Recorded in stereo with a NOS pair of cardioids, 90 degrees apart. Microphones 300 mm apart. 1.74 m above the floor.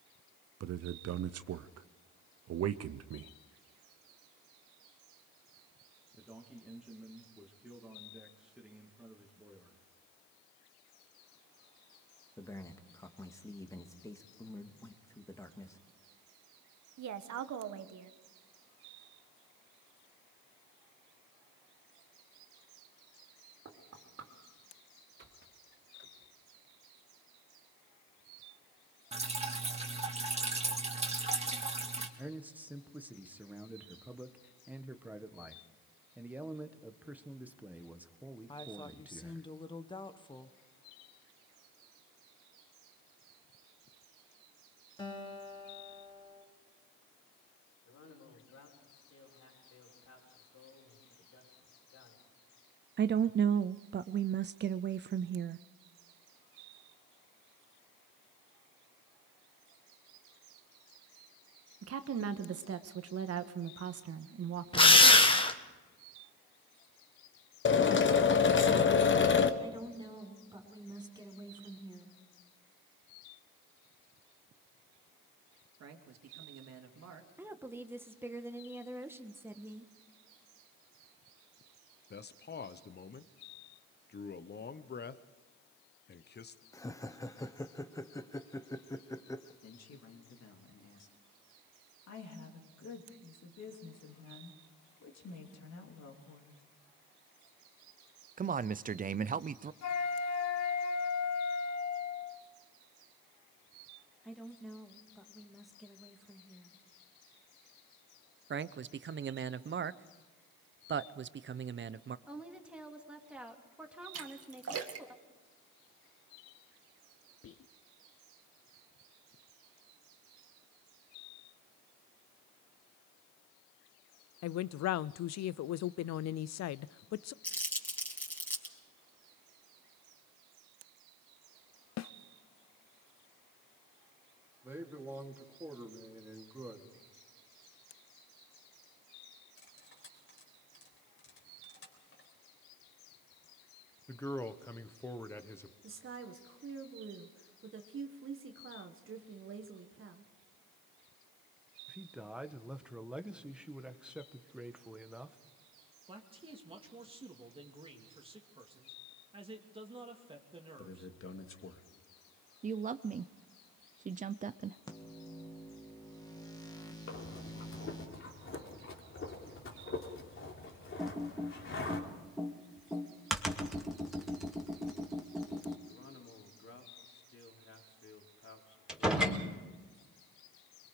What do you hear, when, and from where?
0.6 s a man speaking: 55° right, 0.7 m
6.2 s a man speaking: 5° right, 2.5 m
12.4 s a man speaking: 10° left, 2 m
17.0 s a woman speaking: 65° right, 1.5 m
23.6 s knocking: 50° right, 3 m
25.2 s a squeak: 35° right, 2.5 m
29.1 s dripping: 20° right, 2.5 m
32.2 s a man speaking: 5° right, 1.5 m
38.5 s a woman speaking: 15° left, 1.3 m
45.0 s a guitar: 15° left, 5 m
47.9 s a man speaking: 60° left, 5 m
53.0 s a woman speaking: 35° right, 0.5 m
61.8 s a woman speaking: 55° right, 1.5 m
64.7 s a drill: 15° left, 1.5 m
67.7 s a drill: 40° left, 1.2 m
69.6 s a woman speaking: 15° right, 4.5 m
75.8 s a man speaking: 60° right, 2.5 m
77.4 s a woman speaking: 5° right, 1.5 m
82.1 s a man speaking: 35° left, 1.1 m
86.7 s laughter: 10° left, 1.2 m
89.6 s a man speaking: 55° left, 3 m
92.1 s a woman speaking: 60° left, 3.5 m
98.4 s a man speaking: 30° right, 0.6 m
99.8 s a flute: 60° left, 1.4 m
104.2 s a woman speaking: straight ahead, 2.5 m
108.5 s a man speaking: 40° right, 0.8 m
112.3 s a woman speaking: 5° right, 3 m
114.1 s a splash: 50° right, 2 m
117.4 s whispering: 45° left, 0.7 m
124.4 s a woman speaking: 60° left, 0.6 m
127.4 s crumpling: 5° left, 4.5 m
132.0 s a snare drum: 65° left, 0.6 m
134.6 s a man speaking: 5° right, 3.5 m
139.6 s cutlery clinking: 45° left, 4 m
144.1 s a man speaking: 10° left, 1.3 m
145.8 s a woman speaking: 45° right, 1.7 m
151.9 s a man speaking: 5° right, 1.4 m
156.1 s a man speaking: 20° right, 2.5 m
160.8 s a man speaking: 45° left, 2 m
162.6 s a woman speaking: 25° right, 0.5 m
164.9 s a microwave: 10° left, 1.8 m
167.1 s breathing: 45° left, 3.5 m
171.0 s typing on a keyboard: straight ahead, 2.5 m
175.9 s a man speaking: 45° left, 4 m
178.9 s a door slam: straight ahead, 4 m